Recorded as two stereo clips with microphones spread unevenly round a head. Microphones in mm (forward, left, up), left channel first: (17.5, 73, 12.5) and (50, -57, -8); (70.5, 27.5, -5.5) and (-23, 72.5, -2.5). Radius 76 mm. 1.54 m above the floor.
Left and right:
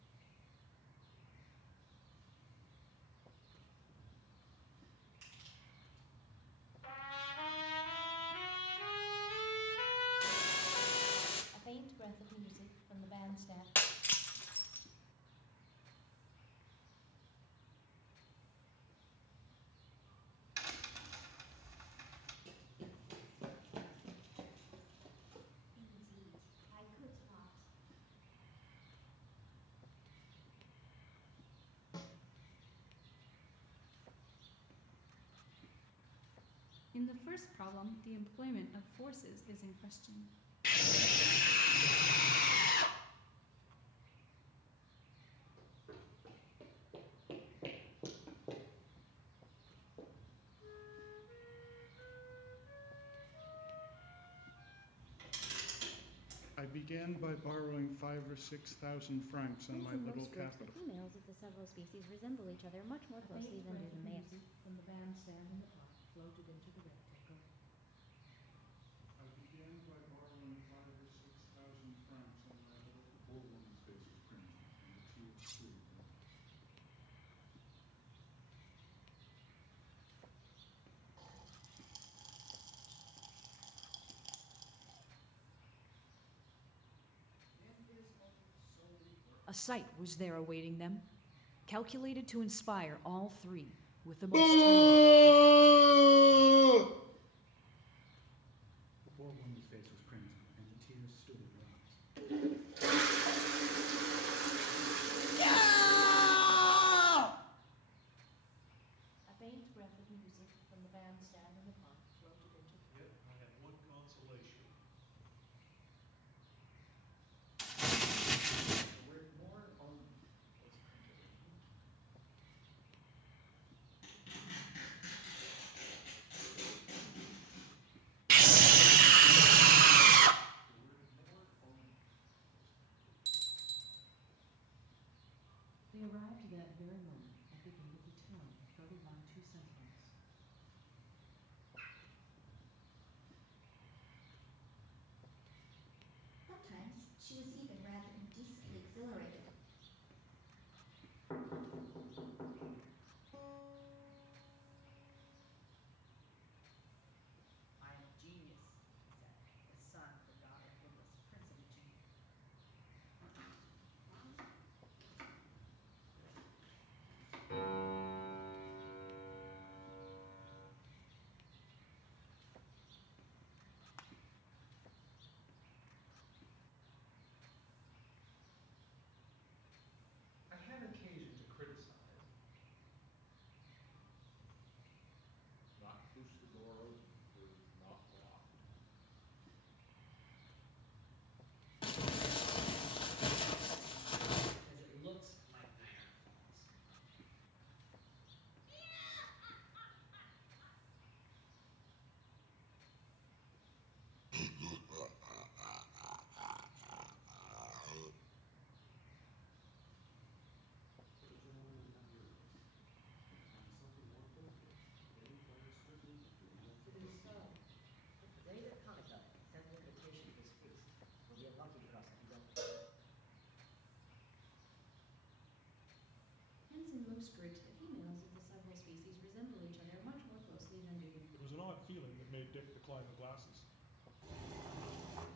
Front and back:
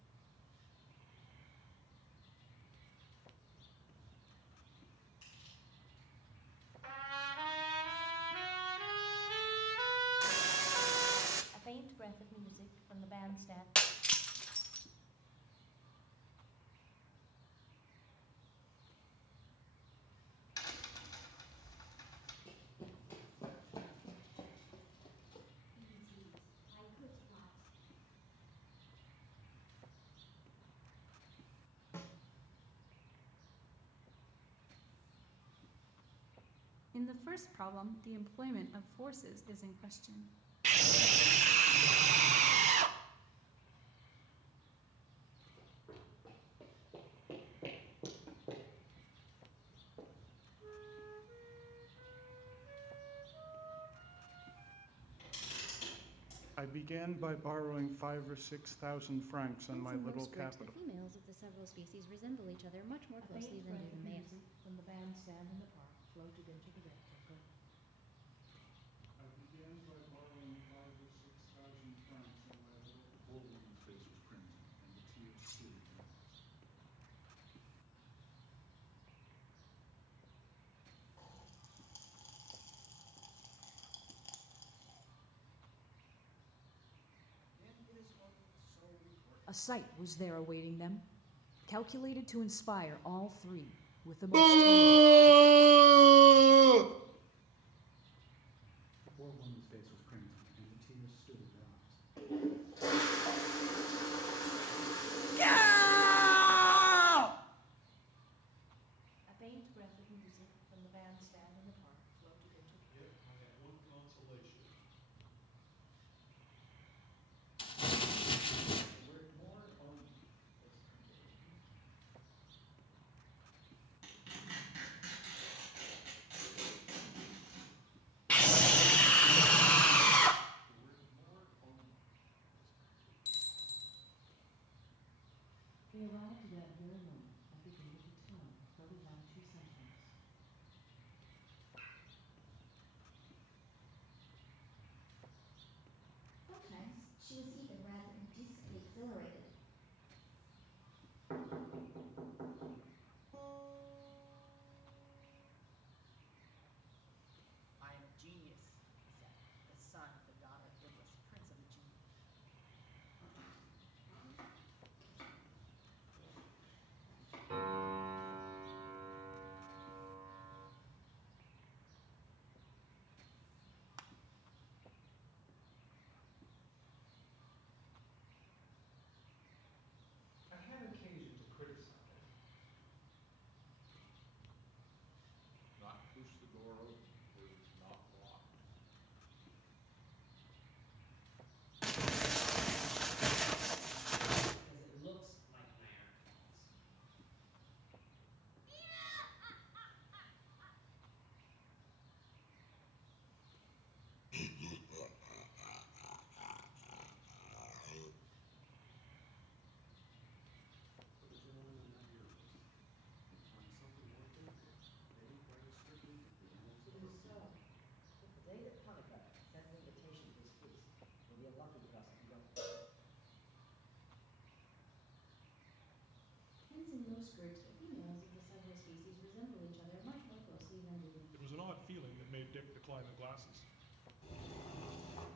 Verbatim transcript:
A faint breath of music from the bandstand. Indeed, I could not. In the first problem, the employment of forces is in question. I began by borrowing five or six thousand francs on my little capital. The females of the several species resemble each other much more closely than do the males. From the bandstand in the park floated into the rectangle. I began by borrowing five or six thousand francs on my little. The poor woman's face was crimson, and the tears stood in her eyes. A sight was there awaiting them, calculated to inspire all three with the most terrible. The poor woman's face was crimson, and the tears stood in her eyes. Yeah! A faint breath of music from the bandstand in the park floated into the. Yet I have one consolation. The word more on was printed in ink. The word more only was printed in ink. They arrived at that very moment at the gate of the town guarded by two sentinels. Sometimes she was even rather indecently exhilarated. I am a genius, he said, the son of the daughter of Iblis, prince of the Jinn. I had occasion to criticize. Not push the door open, for it is not locked. Because it looks like Niagara Falls. For the children of Nibiruos, the time suffered more quickly. They inquired strictly for pianos. It is so. If the day that Hanukkah sends an invitation to his feast, it'll be unlucky for us if we don't. Hence, in most groups, the females of the several species resemble each other much more closely than do the. It was an odd feeling that made Dick decline the glasses.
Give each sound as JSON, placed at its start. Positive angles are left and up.
{"t": 5.2, "sound": "crushing", "azimuth_deg": -95, "distance_m": 7.0}
{"t": 6.8, "sound": "a trumpet", "azimuth_deg": 125, "distance_m": 1.7}
{"t": 10.2, "sound": "a hiss", "azimuth_deg": 110, "distance_m": 0.8}
{"t": 11.5, "sound": "a woman speaking", "azimuth_deg": 50, "distance_m": 1.1}
{"t": 13.8, "sound": "breaking glass", "azimuth_deg": 50, "distance_m": 0.7}
{"t": 20.6, "sound": "a crack", "azimuth_deg": -10, "distance_m": 1.5}
{"t": 22.4, "sound": "running footsteps", "azimuth_deg": -105, "distance_m": 2.0}
{"t": 25.8, "sound": "a woman speaking", "azimuth_deg": -40, "distance_m": 3.5}
{"t": 31.9, "sound": "a snare drum", "azimuth_deg": 45, "distance_m": 1.0}
{"t": 36.9, "sound": "a woman speaking", "azimuth_deg": 100, "distance_m": 0.7}
{"t": 40.6, "sound": "a scream", "azimuth_deg": 145, "distance_m": 0.7}
{"t": 45.6, "sound": "running footsteps", "azimuth_deg": -110, "distance_m": 3.5}
{"t": 50.6, "sound": "a flute", "azimuth_deg": 125, "distance_m": 1.2}
{"t": 55.0, "sound": "a camera shutter", "azimuth_deg": -80, "distance_m": 6.0}
{"t": 56.6, "sound": "a man speaking", "azimuth_deg": 85, "distance_m": 0.8}
{"t": 59.7, "sound": "a woman speaking", "azimuth_deg": -175, "distance_m": 0.5}
{"t": 63.2, "sound": "a woman speaking", "azimuth_deg": 135, "distance_m": 1.1}
{"t": 69.2, "sound": "a man speaking", "azimuth_deg": -115, "distance_m": 4.0}
{"t": 73.1, "sound": "a man speaking", "azimuth_deg": 145, "distance_m": 3.0}
{"t": 75.4, "sound": "cutlery clinking", "azimuth_deg": 20, "distance_m": 0.8}
{"t": 81.2, "sound": "a pop", "azimuth_deg": -45, "distance_m": 0.6}
{"t": 87.5, "sound": "a man speaking", "azimuth_deg": 130, "distance_m": 2.5}
{"t": 89.5, "sound": "a woman speaking", "azimuth_deg": 25, "distance_m": 0.6}
{"t": 94.3, "sound": "a scream", "azimuth_deg": 155, "distance_m": 0.6}
{"t": 99.0, "sound": "a man speaking", "azimuth_deg": -110, "distance_m": 2.0}
{"t": 102.2, "sound": "a toilet flushing", "azimuth_deg": -95, "distance_m": 1.0}
{"t": 105.4, "sound": "a scream", "azimuth_deg": 50, "distance_m": 0.8}
{"t": 109.3, "sound": "a woman speaking", "azimuth_deg": -175, "distance_m": 2.0}
{"t": 112.9, "sound": "a man speaking", "azimuth_deg": -55, "distance_m": 3.0}
{"t": 117.6, "sound": "crumpling", "azimuth_deg": 15, "distance_m": 0.9}
{"t": 118.9, "sound": "a man speaking", "azimuth_deg": -80, "distance_m": 7.0}
{"t": 124.0, "sound": "tearing paper", "azimuth_deg": 150, "distance_m": 4.5}
{"t": 128.3, "sound": "a scream", "azimuth_deg": -105, "distance_m": 0.6}
{"t": 130.7, "sound": "a man speaking", "azimuth_deg": 160, "distance_m": 3.5}
{"t": 133.2, "sound": "a bell", "azimuth_deg": -40, "distance_m": 2.0}
{"t": 135.9, "sound": "a woman speaking", "azimuth_deg": -70, "distance_m": 1.8}
{"t": 141.8, "sound": "a bird", "azimuth_deg": -110, "distance_m": 3.0}
{"t": 146.5, "sound": "a woman speaking", "azimuth_deg": -90, "distance_m": 2.5}
{"t": 148.6, "sound": "a thud", "azimuth_deg": -130, "distance_m": 4.5}
{"t": 151.3, "sound": "knocking", "azimuth_deg": 175, "distance_m": 3.0}
{"t": 153.3, "sound": "a guitar", "azimuth_deg": -150, "distance_m": 3.0}
{"t": 157.8, "sound": "a man speaking", "azimuth_deg": 130, "distance_m": 2.5}
{"t": 163.2, "sound": "chopping", "azimuth_deg": -100, "distance_m": 3.0}
{"t": 167.5, "sound": "a piano", "azimuth_deg": 130, "distance_m": 4.5}
{"t": 174.0, "sound": "crushing", "azimuth_deg": 150, "distance_m": 0.5}
{"t": 180.5, "sound": "a man speaking", "azimuth_deg": -80, "distance_m": 6.0}
{"t": 185.8, "sound": "a man speaking", "azimuth_deg": 150, "distance_m": 2.0}
{"t": 191.8, "sound": "crumpling", "azimuth_deg": 65, "distance_m": 0.6}
{"t": 194.7, "sound": "a man speaking", "azimuth_deg": -60, "distance_m": 7.0}
{"t": 198.7, "sound": "laughter", "azimuth_deg": 100, "distance_m": 2.5}
{"t": 204.3, "sound": "laughter", "azimuth_deg": -25, "distance_m": 0.5}
{"t": 211.2, "sound": "a man speaking", "azimuth_deg": 170, "distance_m": 4.5}
{"t": 216.8, "sound": "a woman speaking", "azimuth_deg": -95, "distance_m": 6.0}
{"t": 218.4, "sound": "a man speaking", "azimuth_deg": -80, "distance_m": 2.5}
{"t": 222.6, "sound": "a cowbell", "azimuth_deg": -75, "distance_m": 4.5}
{"t": 226.7, "sound": "a woman speaking", "azimuth_deg": -100, "distance_m": 3.5}
{"t": 231.3, "sound": "a man speaking", "azimuth_deg": 160, "distance_m": 1.0}
{"t": 234.2, "sound": "boiling", "azimuth_deg": -20, "distance_m": 1.9}